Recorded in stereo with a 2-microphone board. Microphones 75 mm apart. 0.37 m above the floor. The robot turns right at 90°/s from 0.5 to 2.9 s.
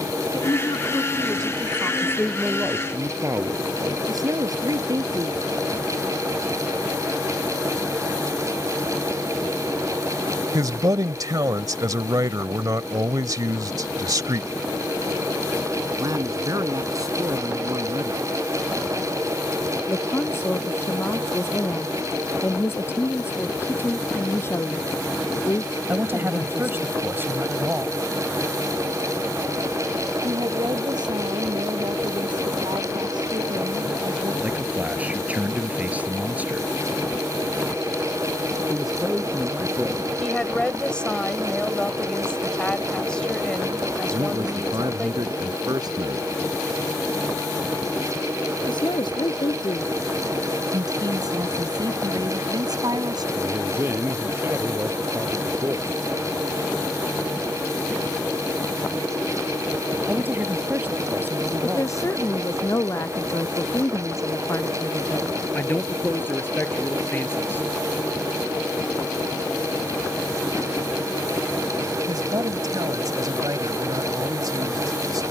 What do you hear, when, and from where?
0.3 s a woman speaking: 95° left; by 1.9 s 140° right
2.0 s a man speaking: 145° left; by 4.0 s 135° right
4.1 s a woman speaking: 60° right (ahead or behind)
10.5 s a man speaking: 55° right (ahead or behind)
16.0 s a man speaking: 50° right (ahead or behind)
19.9 s a woman speaking: 30° left (ahead or behind)
25.9 s a woman speaking: 30° right (ahead or behind)
30.2 s a woman speaking: 75° right (ahead or behind)
34.4 s a man speaking: 20° right (ahead or behind)
38.7 s a man speaking: 5° right (ahead or behind)
40.2 s a woman speaking: 10° left (ahead or behind)
44.1 s a man speaking: 65° right (ahead or behind)
48.7 s a woman speaking: 85° left
50.7 s a woman speaking: 65° right (ahead or behind)
53.4 s a man speaking: 35° right (ahead or behind)
60.1 s a woman speaking: 25° right (ahead or behind)
61.6 s a woman speaking: 40° left (ahead or behind)
65.5 s a man speaking: 25° left (ahead or behind)
72.1 s a man speaking: 60° right (ahead or behind)